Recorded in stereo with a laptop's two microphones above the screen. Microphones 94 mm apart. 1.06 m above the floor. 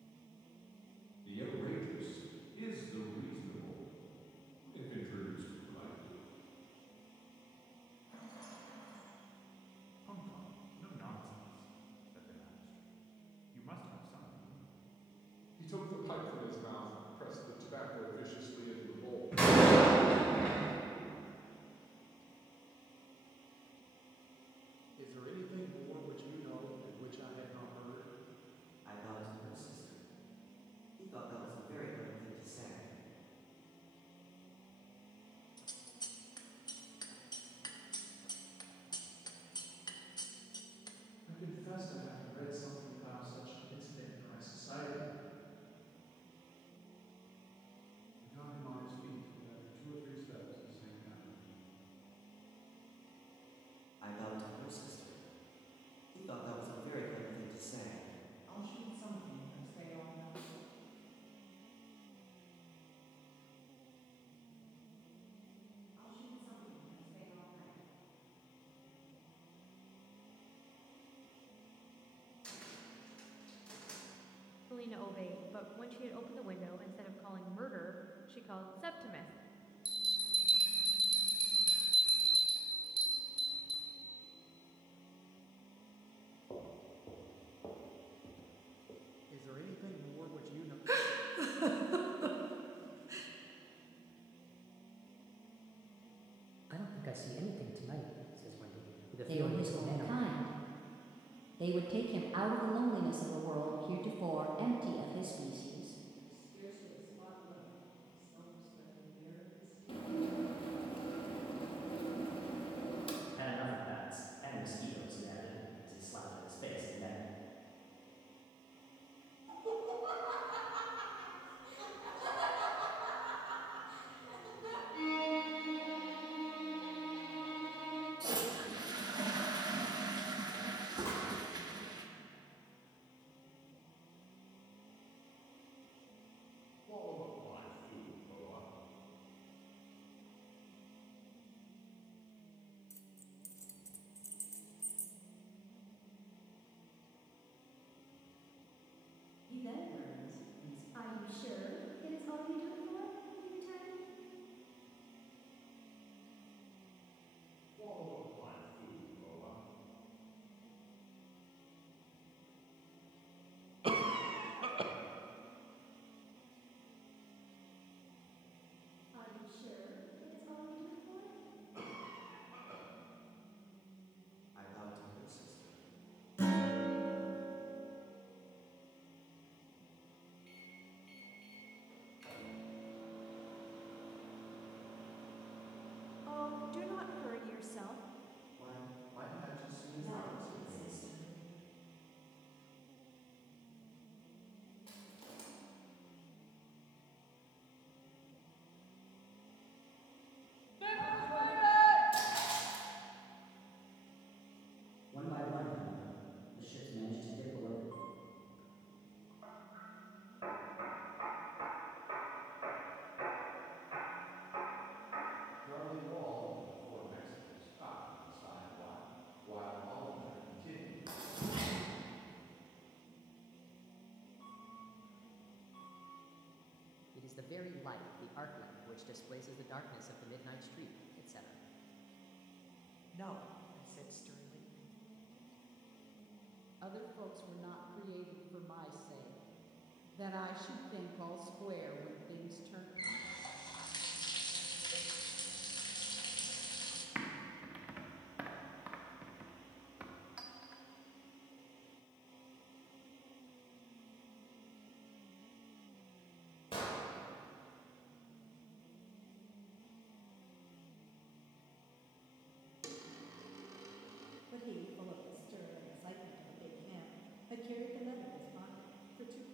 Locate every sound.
1.2 s a man speaking: 65° left (ahead or behind), 2.0 m
8.1 s a rattle: 45° left (ahead or behind), 1.5 m
10.1 s a man speaking: 5° left (ahead or behind), 1.2 m
15.6 s a man speaking: 40° left (ahead or behind), 1.4 m
19.3 s a door slam: 15° left (ahead or behind), 3 m
25.0 s a man speaking: 65° right (ahead or behind), 1.3 m
28.9 s a man speaking: 15° right (ahead or behind), 2.5 m
35.6 s scissors: 50° left (ahead or behind), 0.8 m
41.3 s a woman speaking: 65° left (ahead or behind), 3 m
48.2 s a man speaking: 5° left (ahead or behind), 2.5 m
54.0 s a man speaking: 75° left (ahead or behind), 1.5 m
58.5 s a woman speaking: 45° left (ahead or behind), 2.5 m
60.4 s a snare drum: 15° left (ahead or behind), 0.7 m
66.0 s a woman speaking: 25° right (ahead or behind), 2 m
72.4 s a cupboard door: 10° left (ahead or behind), 0.9 m
74.7 s a woman speaking: 10° left (ahead or behind), 0.5 m
79.8 s a bell: 70° left (ahead or behind), 1.5 m
86.5 s footsteps: 55° left (ahead or behind), 2.5 m; by 89.0 s 5° right (ahead or behind), 1.5 m
89.3 s a man speaking: 35° right (ahead or behind), 0.7 m
90.9 s a giggle: 35° right (ahead or behind), 0.7 m
96.7 s a man speaking: 25° right (ahead or behind), 0.7 m
99.3 s a woman speaking: 60° right (ahead or behind), 0.8 m
106.2 s a woman speaking: 70° right (ahead or behind), 3 m
109.9 s dishes clattering: 65° left (ahead or behind), 0.9 m
113.3 s a man speaking: 50° left (ahead or behind), 1.6 m
119.5 s laughter: 65° right (ahead or behind), 1.6 m
124.9 s a violin: 65° left (ahead or behind), 2 m
128.2 s a toilet flushing: 45° right (ahead or behind), 0.8 m
131.1 s a pop: 30° left (ahead or behind), 2.5 m
136.9 s a man speaking: 80° left, 1.5 m
142.9 s keys jangling: 30° left (ahead or behind), 0.6 m
149.5 s a woman speaking: 40° left (ahead or behind), 1.7 m
150.9 s a woman speaking: 20° left (ahead or behind), 1.5 m
157.8 s a man speaking: 25° left (ahead or behind), 1.9 m
163.8 s a cough: 75° right (ahead or behind), 0.7 m
169.1 s a woman speaking: 65° right (ahead or behind), 1.5 m
171.7 s a cough: 30° right (ahead or behind), 2.5 m
174.6 s a man speaking: 35° left (ahead or behind), 2.5 m
176.4 s a guitar: 25° left (ahead or behind), 2 m
180.5 s a microwave: centre (ahead or behind), 1.9 m
186.3 s a woman speaking: centre (ahead or behind), 0.7 m
188.6 s a man speaking: 25° right (ahead or behind), 3 m
190.0 s a woman speaking: 60° right (ahead or behind), 3 m
194.9 s crushing: 85° left, 2 m
200.8 s a shout: 65° left (ahead or behind), 0.9 m
202.1 s a splash: 70° left (ahead or behind), 1.5 m
205.1 s a man speaking: 70° left (ahead or behind), 2 m
207.9 s a camera shutter: 55° left (ahead or behind), 1.1 m
209.4 s hammering: 70° right (ahead or behind), 1.8 m
215.7 s a man speaking: 75° right (ahead or behind), 3 m
221.1 s writing: 55° right (ahead or behind), 2.0 m
224.4 s a camera shutter: 80° left, 2.5 m
227.2 s a man speaking: 40° left (ahead or behind), 0.6 m
233.1 s a woman speaking: 15° left (ahead or behind), 0.7 m
236.8 s a woman speaking: 50° right (ahead or behind), 0.6 m
243.0 s a running tap: 50° left (ahead or behind), 0.7 m
247.2 s typing on a keyboard: 20° right (ahead or behind), 0.6 m
250.4 s a clink: 10° right (ahead or behind), 1.1 m
256.7 s an explosion: 80° left, 2 m
262.8 s a dropped coin: 35° right (ahead or behind), 0.7 m
264.5 s a woman speaking: 60° right (ahead or behind), 0.9 m